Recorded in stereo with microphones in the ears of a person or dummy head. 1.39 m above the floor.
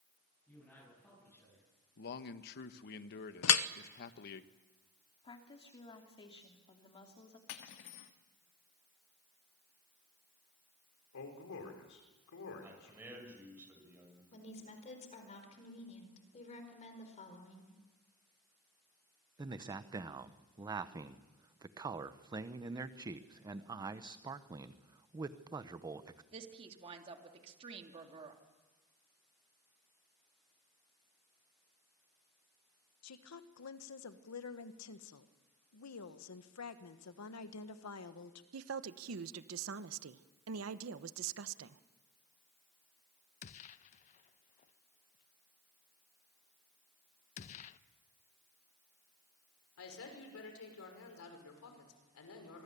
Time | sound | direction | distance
0.5 | a man speaking | 5° left (ahead or behind) | 9.5 m
2.0 | a man speaking | 55° left (ahead or behind) | 1.2 m
3.4 | dripping | 75° left (ahead or behind) | 0.7 m
5.2 | a woman speaking | 25° left (ahead or behind) | 2.5 m
7.5 | cutlery clinking | 55° left (ahead or behind) | 1.5 m
11.1 | a man speaking | 65° left (ahead or behind) | 4 m
12.6 | a man speaking | 20° right (ahead or behind) | 7 m
14.3 | a woman speaking | 35° left (ahead or behind) | 4 m
19.4 | a man speaking | 20° right (ahead or behind) | 1.0 m
26.3 | a woman speaking | 40° right (ahead or behind) | 2.5 m
33.0 | a woman speaking | 80° left | 1.4 m
38.5 | a woman speaking | 85° right | 1.1 m
43.4 | a gunshot | 40° left (ahead or behind) | 0.7 m
49.8 | a woman speaking | 80° left | 5.5 m